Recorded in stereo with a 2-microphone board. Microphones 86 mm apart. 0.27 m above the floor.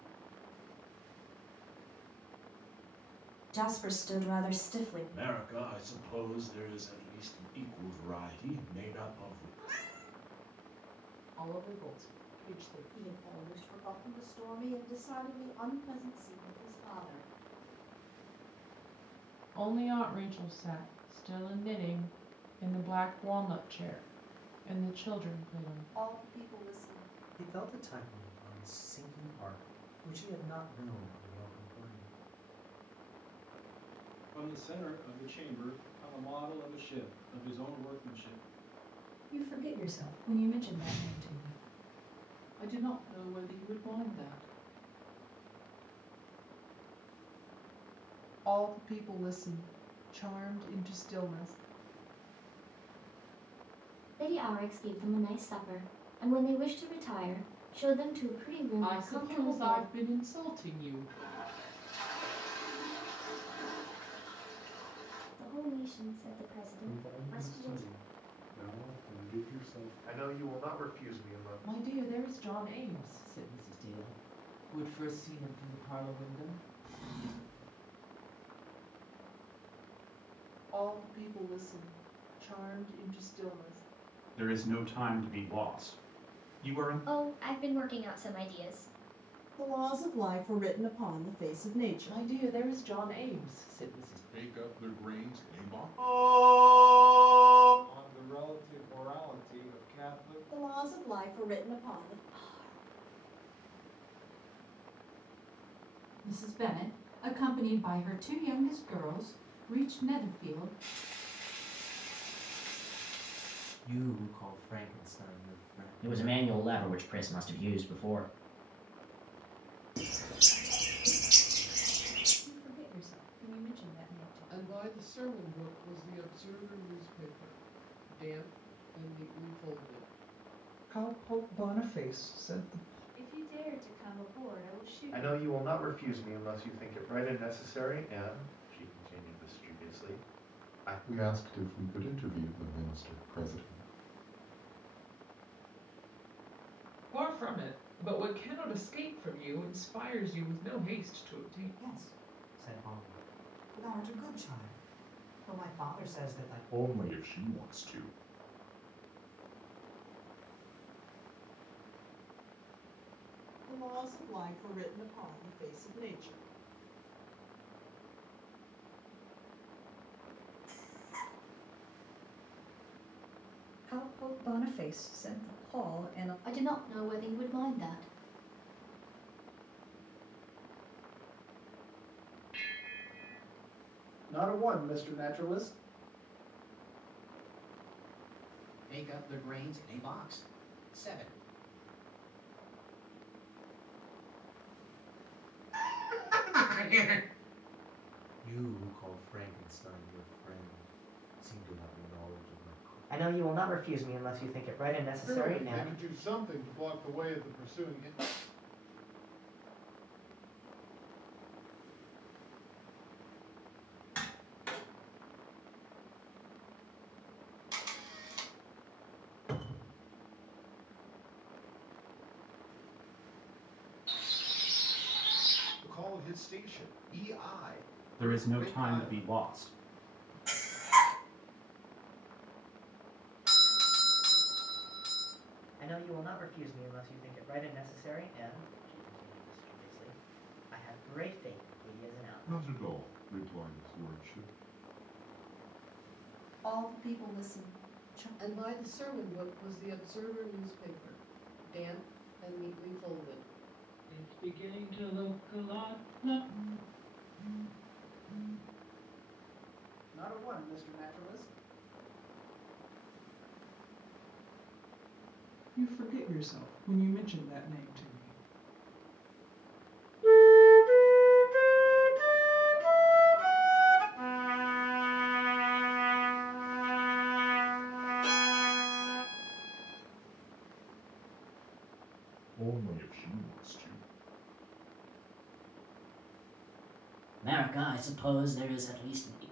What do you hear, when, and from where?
3.5 s a woman speaking: 50° left (ahead or behind), 1.4 m; by 5.0 s 10° left (ahead or behind), 0.9 m
5.1 s a man speaking: 10° left (ahead or behind), 1.5 m
9.6 s a cat meowing: 70° right (ahead or behind), 1.3 m
11.4 s a woman speaking: 45° right (ahead or behind), 1.6 m
12.9 s a woman speaking: 30° left (ahead or behind), 1.3 m
19.6 s a woman speaking: 15° left (ahead or behind), 1.0 m
25.9 s a woman speaking: 30° right (ahead or behind), 1.1 m
27.4 s a man speaking: 35° left (ahead or behind), 1.1 m
34.3 s a man speaking: 30° left (ahead or behind), 1.2 m
39.3 s a woman speaking: 40° right (ahead or behind), 2.0 m
40.7 s a whoosh: 35° left (ahead or behind), 1.6 m
42.6 s a woman speaking: 25° left (ahead or behind), 1.3 m
48.5 s a woman speaking: centre (ahead or behind), 1.1 m
54.2 s a woman speaking: 30° right (ahead or behind), 1.2 m
58.8 s a woman speaking: 50° right (ahead or behind), 1.4 m
61.1 s a toilet flushing: 40° left (ahead or behind), 1.4 m
65.4 s a woman speaking: 40° right (ahead or behind), 1.6 m
66.9 s a man speaking: 15° left (ahead or behind), 0.9 m
70.1 s a man speaking: 30° right (ahead or behind), 1.3 m
71.6 s a woman speaking: 30° left (ahead or behind), 1.3 m
76.8 s a drawer: centre (ahead or behind), 0.8 m
80.7 s a woman speaking: 25° right (ahead or behind), 1.0 m
84.4 s a man speaking: 10° right (ahead or behind), 1.5 m
87.1 s a woman speaking: 10° left (ahead or behind), 1.0 m
89.6 s a woman speaking: 45° right (ahead or behind), 1.9 m
92.1 s a woman speaking: 35° left (ahead or behind), 1.1 m
94.3 s a man speaking: 10° right (ahead or behind), 1.2 m
96.0 s singing: 20° right (ahead or behind), 0.6 m
97.8 s a man speaking: 25° left (ahead or behind), 1.0 m
100.5 s a woman speaking: 20° left (ahead or behind), 0.9 m
102.3 s whispering: 5° right (ahead or behind), 1.2 m
106.2 s a woman speaking: 45° right (ahead or behind), 2.0 m
110.8 s frying: 20° left (ahead or behind), 1.5 m
113.8 s a man speaking: 30° left (ahead or behind), 1.9 m
116.0 s a man speaking: 15° left (ahead or behind), 1.3 m
120.0 s a bird: 50° right (ahead or behind), 0.8 m
122.5 s a woman speaking: 15° right (ahead or behind), 1.3 m
124.5 s a woman speaking: 10° right (ahead or behind), 1.0 m
130.9 s a woman speaking: 25° left (ahead or behind), 1.0 m
133.2 s a woman speaking: 45° right (ahead or behind), 1.3 m
135.1 s a man speaking: 25° left (ahead or behind), 1.0 m
141.1 s a man speaking: 25° left (ahead or behind), 1.0 m
147.1 s a woman speaking: 25° right (ahead or behind), 1.3 m
151.8 s a man speaking: 35° right (ahead or behind), 1.8 m
156.7 s a man speaking: 40° right (ahead or behind), 1.4 m
163.7 s a woman speaking: 40° right (ahead or behind), 2.0 m
170.7 s breathing: 25° left (ahead or behind), 2 m
173.9 s a woman speaking: 15° left (ahead or behind), 0.9 m
176.4 s a woman speaking: 15° left (ahead or behind), 1.5 m
182.5 s a bell: 10° right (ahead or behind), 0.7 m
184.3 s a man speaking: 25° right (ahead or behind), 1.5 m
188.9 s a man speaking: 15° left (ahead or behind), 1.3 m
195.7 s laughter: 45° right (ahead or behind), 2.0 m
198.4 s a man speaking: 30° left (ahead or behind), 1.6 m
203.1 s a man speaking: 40° right (ahead or behind), 1.4 m
205.3 s a man speaking: 25° right (ahead or behind), 1.4 m
208.2 s a snare drum: 10° left (ahead or behind), 0.9 m
214.2 s tapping: 20° left (ahead or behind), 1.1 m
217.7 s a camera shutter: 55° right (ahead or behind), 0.5 m
219.5 s a cupboard door: 5° right (ahead or behind), 0.6 m
224.1 s a bird: 30° left (ahead or behind), 1.7 m
225.8 s a man speaking: 20° left (ahead or behind), 1.9 m
228.2 s a man speaking: 40° right (ahead or behind), 2.0 m
230.5 s breathing: 5° right (ahead or behind), 1.6 m
233.5 s a doorbell: 10° right (ahead or behind), 1.8 m
235.8 s a man speaking: 15° left (ahead or behind), 0.9 m
242.5 s a man speaking: 10° left (ahead or behind), 1.5 m
246.6 s a woman speaking: 35° left (ahead or behind), 1.2 m
248.4 s a woman speaking: 20° right (ahead or behind), 0.9 m
254.1 s singing: 35° left (ahead or behind), 1.3 m
256.5 s a phone buzzing: 45° right (ahead or behind), 0.8 m
260.1 s a man speaking: 10° left (ahead or behind), 1.1 m
265.8 s a woman speaking: 10° left (ahead or behind), 1.5 m
270.2 s a flute: 20° right (ahead or behind), 0.8 m
274.2 s a trumpet: 30° right (ahead or behind), 1.3 m
278.2 s a violin: 55° right (ahead or behind), 1.1 m
282.6 s a man speaking: 35° left (ahead or behind), 1.7 m
287.4 s a man speaking: 35° right (ahead or behind), 1.5 m